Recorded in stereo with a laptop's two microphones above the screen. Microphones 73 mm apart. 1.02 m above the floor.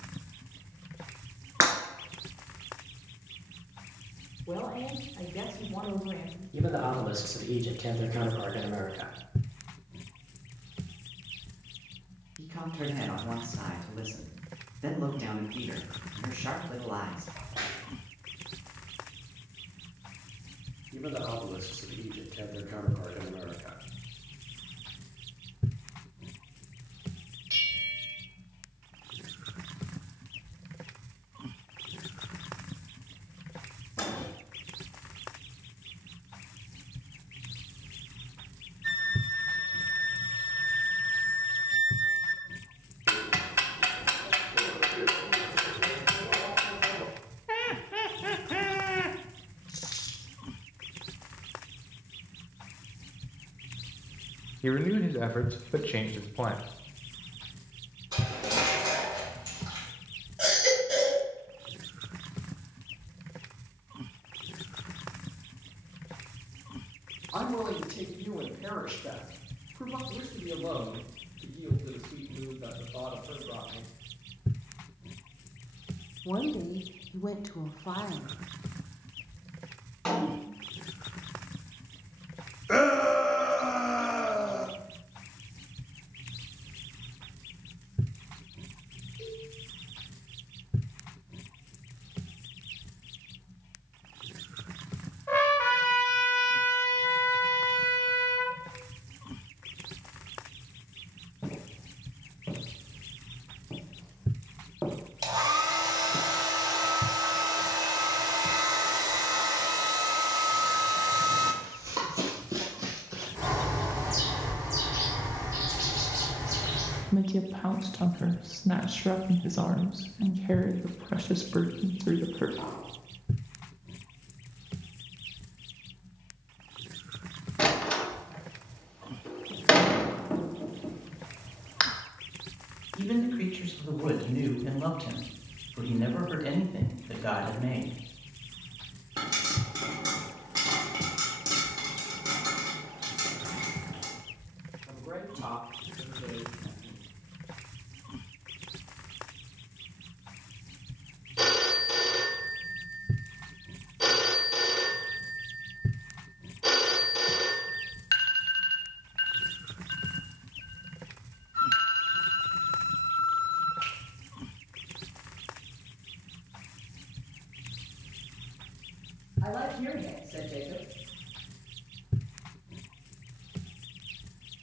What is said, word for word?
Well, Aang, I guess you won over Anakin. Even the obelisks of Egypt have their counterpart in America. He cocked her head on one side to listen, then looked down at Peter in her sharp little eyes. Even the obelisks of Egypt have their counterpart in America. He renewed his efforts, but changed his plan. I'm willing to take you and perish back. Prove I wish to be alone, to yield to the sweet mood that the thought of her brought me. One day, he went to a fire. Mitya pounced on her, snatched her up in his arms, and carried the precious burden through the curtain. Even the creatures of the wood knew and loved him, for he never hurt anything that God had made. Have a great talk, aka connect me. I like hearing it, said Jacob.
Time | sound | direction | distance
1.6 | breaking glass | 40° right (ahead or behind) | 2.0 m
4.5 | a woman speaking | 40° left (ahead or behind) | 1.1 m
6.5 | a man speaking | 45° right (ahead or behind) | 1.7 m
12.4 | a man speaking | 30° right (ahead or behind) | 1.7 m
17.4 | a crack | 75° right (ahead or behind) | 2.0 m
20.9 | a man speaking | 35° right (ahead or behind) | 1.8 m
27.5 | a bell | 45° right (ahead or behind) | 0.9 m
34.0 | a microwave | 30° left (ahead or behind) | 1.0 m
38.8 | a flute | 5° left (ahead or behind) | 3 m
43.1 | ticking | 35° right (ahead or behind) | 0.7 m
47.5 | laughter | 20° left (ahead or behind) | 0.9 m
49.7 | a dropped coin | 60° left (ahead or behind) | 0.6 m
54.6 | a man speaking | 20° left (ahead or behind) | 0.6 m
58.1 | cutlery clinking | 65° right (ahead or behind) | 2.5 m
60.4 | a baby crying | 10° right (ahead or behind) | 3.5 m
67.3 | a woman speaking | 15° right (ahead or behind) | 2.0 m
70.1 | a man speaking | 75° right (ahead or behind) | 1.8 m
76.2 | a woman speaking | 55° left (ahead or behind) | 0.6 m
80.0 | a snare drum | 5° left (ahead or behind) | 3.5 m
82.7 | a shout | 5° left (ahead or behind) | 0.9 m
89.2 | a cowbell | 20° right (ahead or behind) | 3 m
95.3 | a trumpet | 25° left (ahead or behind) | 1.5 m
101.4 | footsteps | centre (ahead or behind) | 3.5 m
105.2 | a hair dryer | 65° right (ahead or behind) | 0.7 m
111.6 | running footsteps | 45° right (ahead or behind) | 1.4 m
113.3 | a bird | 45° right (ahead or behind) | 3.5 m
117.1 | a woman speaking | 5° right (ahead or behind) | 0.5 m
122.6 | an explosion | 35° left (ahead or behind) | 1.2 m
127.6 | a door slam | 15° left (ahead or behind) | 0.7 m
132.9 | a man speaking | 10° left (ahead or behind) | 1.9 m
139.2 | a pop | 65° right (ahead or behind) | 2.5 m
144.9 | a woman speaking | 30° right (ahead or behind) | 3 m
151.4 | a phone ringing | centre (ahead or behind) | 1.0 m
158.1 | an alarm | 55° left (ahead or behind) | 1.0 m
161.5 | a flute | 40° right (ahead or behind) | 3 m
163.8 | a finger snap | 40° right (ahead or behind) | 4 m
169.4 | a woman speaking | 30° right (ahead or behind) | 1.4 m